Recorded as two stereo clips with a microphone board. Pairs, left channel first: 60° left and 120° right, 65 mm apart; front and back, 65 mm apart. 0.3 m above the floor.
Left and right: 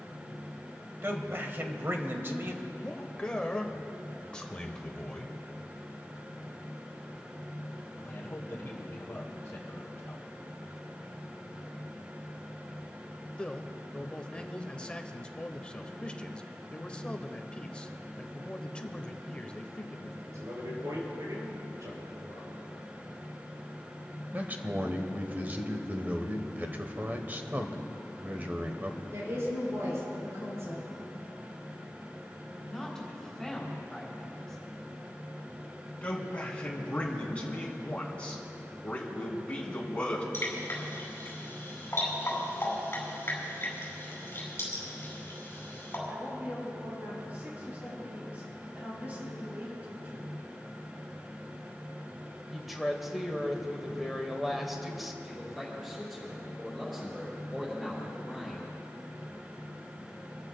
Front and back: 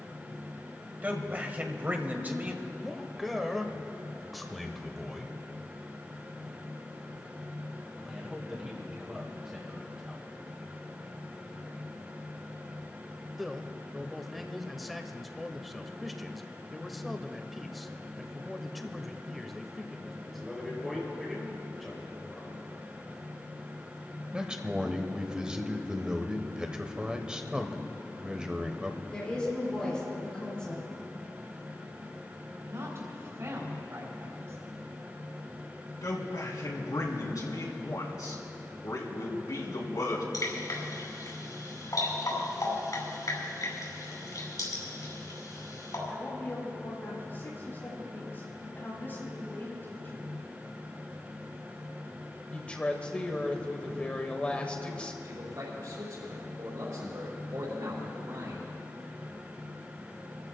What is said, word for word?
Go back and bring them to me. Walker! Exclaimed the boy. I had hoped that he would give up, said Tom. Still, though both Angles and Saxons called themselves Christians, they were seldom at peace, and for more than two hundred years they frequently... Next morning we visited the noted petrified skunk, measuring up... There is no voice that becomes a... Not found, cried Angles. Go back and bring them to me at once, or it will be the word of it. Treads the earth with a very elastic step. He will fight for Switzerland, or Luxembourg, or the mouth of the Rhine.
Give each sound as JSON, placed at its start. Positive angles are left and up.
{"t": 1.0, "sound": "a man speaking", "azimuth_deg": -140, "distance_m": 1.2}
{"t": 2.8, "sound": "a man speaking", "azimuth_deg": 90, "distance_m": 0.9}
{"t": 8.0, "sound": "a man speaking", "azimuth_deg": 110, "distance_m": 1.4}
{"t": 13.4, "sound": "a man speaking", "azimuth_deg": 90, "distance_m": 0.9}
{"t": 20.3, "sound": "a man speaking", "azimuth_deg": -95, "distance_m": 5.5}
{"t": 24.3, "sound": "a man speaking", "azimuth_deg": -120, "distance_m": 1.0}
{"t": 29.1, "sound": "a woman speaking", "azimuth_deg": -80, "distance_m": 5.5}
{"t": 32.6, "sound": "a woman speaking", "azimuth_deg": 140, "distance_m": 4.0}
{"t": 36.0, "sound": "a man speaking", "azimuth_deg": -10, "distance_m": 2.5}
{"t": 40.3, "sound": "dripping", "azimuth_deg": 10, "distance_m": 5.0}
{"t": 46.1, "sound": "a woman speaking", "azimuth_deg": -55, "distance_m": 5.5}
{"t": 52.5, "sound": "a woman speaking", "azimuth_deg": -35, "distance_m": 1.3}
{"t": 55.2, "sound": "a man speaking", "azimuth_deg": 150, "distance_m": 4.5}